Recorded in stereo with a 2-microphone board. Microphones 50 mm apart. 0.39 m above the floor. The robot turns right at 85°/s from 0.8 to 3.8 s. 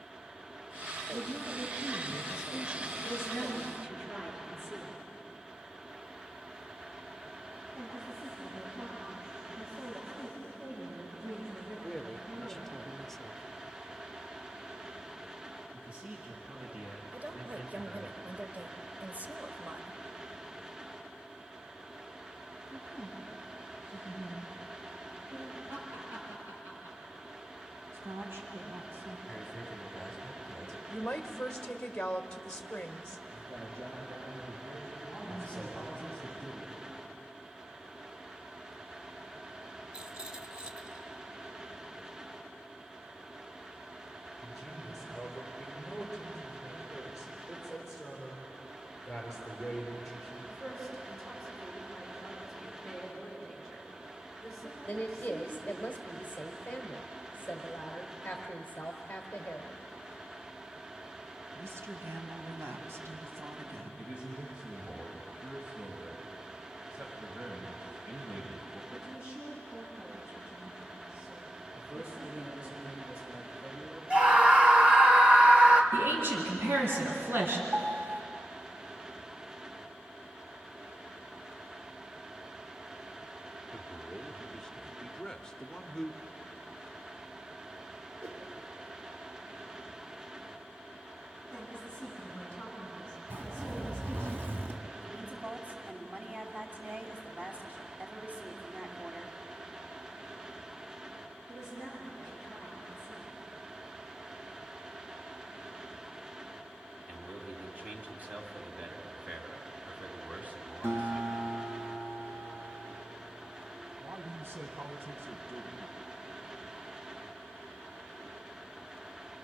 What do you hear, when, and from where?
1.1 s a woman speaking: 15° right, 7.5 m; by 2.9 s 140° left, 7.5 m
3.0 s a woman speaking: 120° left, 6.5 m; by 4.9 s 175° right, 6.5 m
7.8 s a woman speaking: 55° right (ahead or behind), 7 m
11.8 s a man speaking: 10° left (ahead or behind), 0.8 m
15.7 s a man speaking: 25° right (ahead or behind), 4.5 m
17.1 s a woman speaking: 35° right (ahead or behind), 1.5 m
22.7 s a woman speaking: 35° right (ahead or behind), 7 m
25.7 s laughter: 40° right (ahead or behind), 6.5 m
27.9 s a woman speaking: 50° right (ahead or behind), 3 m
29.3 s a man speaking: 10° left (ahead or behind), 3 m
30.9 s a woman speaking: 20° left (ahead or behind), 1.7 m
33.3 s a man speaking: 70° right (ahead or behind), 8.5 m
35.0 s a man speaking: 15° left (ahead or behind), 8.5 m
39.9 s a rattle: 20° right (ahead or behind), 1.2 m
44.4 s a man speaking: centre (ahead or behind), 8 m
50.5 s a woman speaking: 5° left (ahead or behind), 6 m
54.9 s a woman speaking: 30° left (ahead or behind), 1.5 m
61.5 s a woman speaking: 70° right (ahead or behind), 2.5 m
64.0 s a man speaking: 25° right (ahead or behind), 2.5 m
68.9 s a woman speaking: 25° right (ahead or behind), 8 m
71.7 s a man speaking: 20° right (ahead or behind), 7 m
74.1 s a scream: 25° right (ahead or behind), 1.7 m
75.9 s a woman speaking: 50° right (ahead or behind), 4 m
77.7 s a piano: 45° right (ahead or behind), 1.6 m
83.7 s a man speaking: 15° left (ahead or behind), 0.9 m
88.2 s a whoosh: 80° right, 5.5 m
91.5 s a woman speaking: 20° left (ahead or behind), 4 m
93.3 s a zipper: 50° right (ahead or behind), 3 m
95.0 s a woman speaking: 35° right (ahead or behind), 2.5 m
101.5 s a woman speaking: 15° right (ahead or behind), 9.5 m
107.1 s a man speaking: 35° right (ahead or behind), 2.5 m
110.8 s a guitar: 65° right (ahead or behind), 3 m
114.0 s a man speaking: 50° right (ahead or behind), 3 m